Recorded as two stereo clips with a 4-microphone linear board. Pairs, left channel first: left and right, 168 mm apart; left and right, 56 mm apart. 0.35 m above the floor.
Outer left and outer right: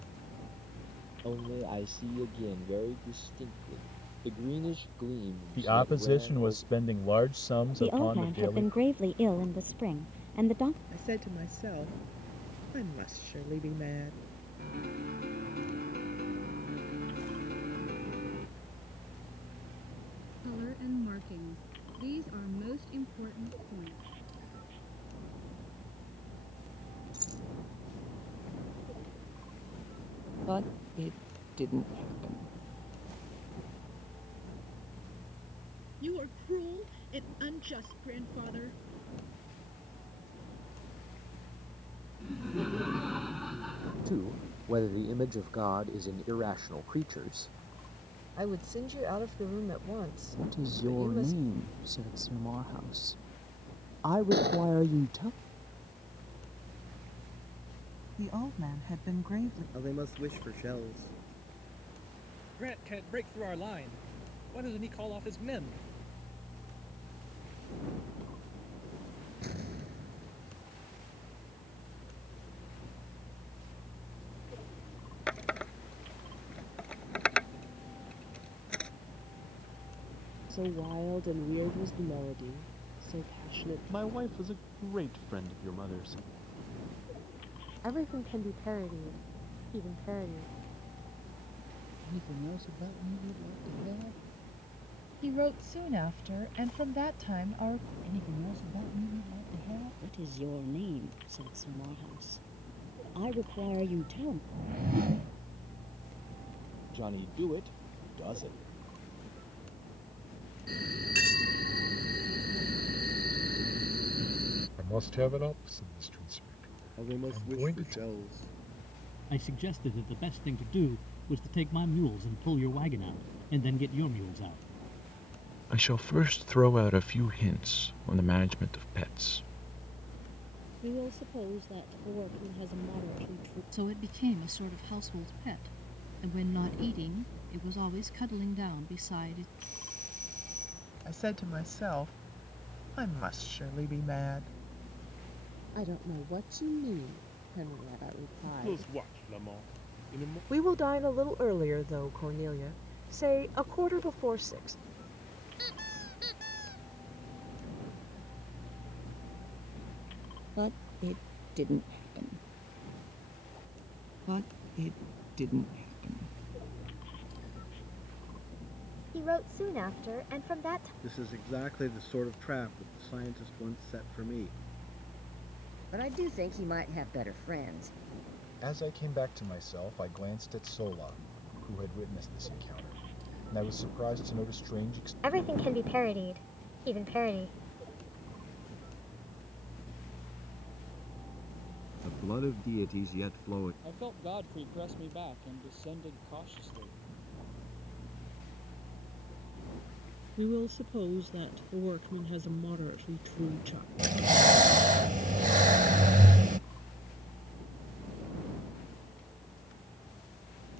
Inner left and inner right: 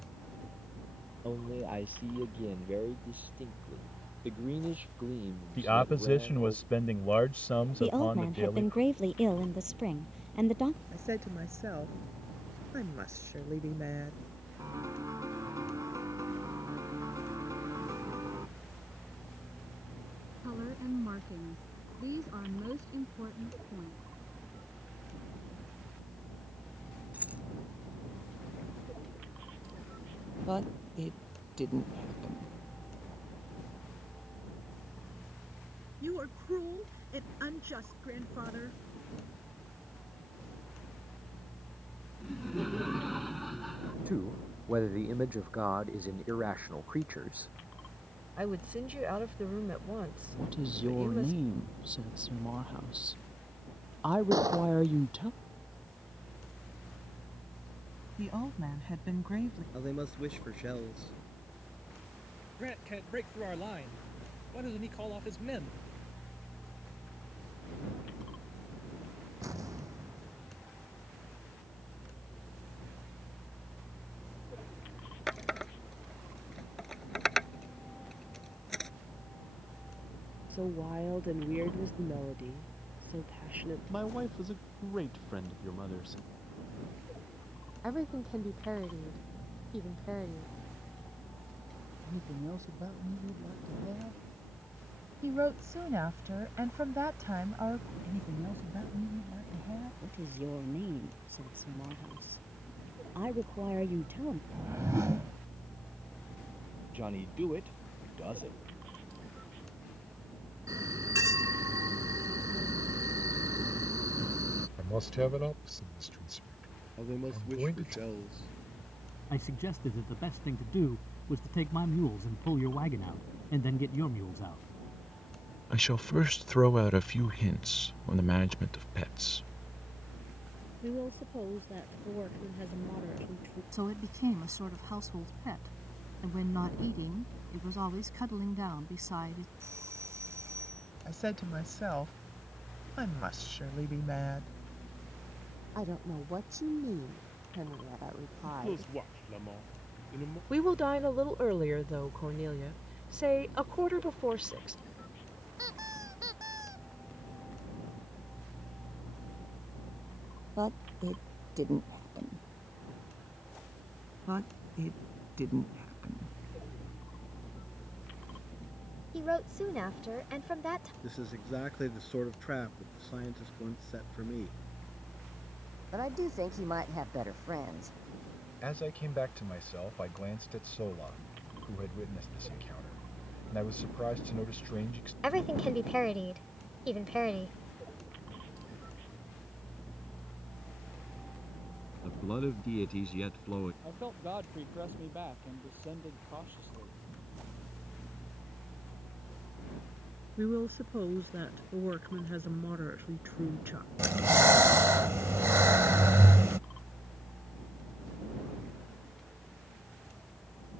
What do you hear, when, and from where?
1.2 s a man speaking: 30° right (ahead or behind); by 6.6 s 25° right (ahead or behind)
5.6 s a man speaking: 25° left (ahead or behind)
7.8 s a woman speaking: 10° right (ahead or behind)
10.9 s a woman speaking: 55° right (ahead or behind)
14.6 s a piano: 75° right (ahead or behind)
20.4 s a woman speaking: 75° right (ahead or behind)
27.1 s keys jangling: 25° right (ahead or behind)
30.5 s a woman speaking: 10° right (ahead or behind)
36.0 s a woman speaking: 50° right (ahead or behind)
42.2 s laughter: centre (ahead or behind)
44.0 s a man speaking: 30° right (ahead or behind)
48.4 s a woman speaking: 25° right (ahead or behind)
50.4 s a woman speaking: 20° right (ahead or behind)
54.3 s a gunshot: 85° right
58.2 s a woman speaking: 20° right (ahead or behind)
59.7 s a man speaking: 15° right (ahead or behind)
62.6 s a man speaking: centre (ahead or behind)
69.4 s an explosion: 75° right (ahead or behind)
75.3 s a running tap: 5° left (ahead or behind)
80.5 s a woman speaking: 30° right (ahead or behind)
83.9 s a man speaking: 5° right (ahead or behind)
87.8 s a woman speaking: 10° right (ahead or behind)
92.0 s a man speaking: 60° right (ahead or behind)
95.2 s a woman speaking: 60° right (ahead or behind)
98.0 s a man speaking: 45° right (ahead or behind)
100.0 s a woman speaking: 40° right (ahead or behind)
104.5 s a whoosh: 60° right (ahead or behind)
106.9 s a man speaking: 30° right (ahead or behind)
110.7 s a bell: 70° right (ahead or behind)
114.8 s a man speaking: 5° right (ahead or behind)
117.0 s a man speaking: 15° right (ahead or behind)
119.3 s a man speaking: 50° left (ahead or behind)
125.7 s a man speaking: 5° left (ahead or behind)
130.8 s a woman speaking: 40° right (ahead or behind)
133.7 s a woman speaking: 60° right (ahead or behind)
139.6 s a doorbell: 55° right (ahead or behind)
141.1 s a woman speaking: centre (ahead or behind)
145.8 s a woman speaking: 60° right (ahead or behind)
148.4 s a man speaking: centre (ahead or behind)
150.5 s a woman speaking: 20° right (ahead or behind)
155.6 s a squeak: 70° right (ahead or behind)
160.6 s a woman speaking: 80° right
164.3 s a woman speaking: 45° right (ahead or behind)
169.1 s a woman speaking: 15° right (ahead or behind)
171.0 s a man speaking: 5° left (ahead or behind)
175.9 s a woman speaking: 80° right
178.6 s a man speaking: 25° left (ahead or behind)
185.2 s a woman speaking: 10° right (ahead or behind)
192.0 s a man speaking: 20° left (ahead or behind)
193.8 s a man speaking: 35° right (ahead or behind)
200.4 s a woman speaking: 40° right (ahead or behind)
204.0 s breathing: 50° right (ahead or behind)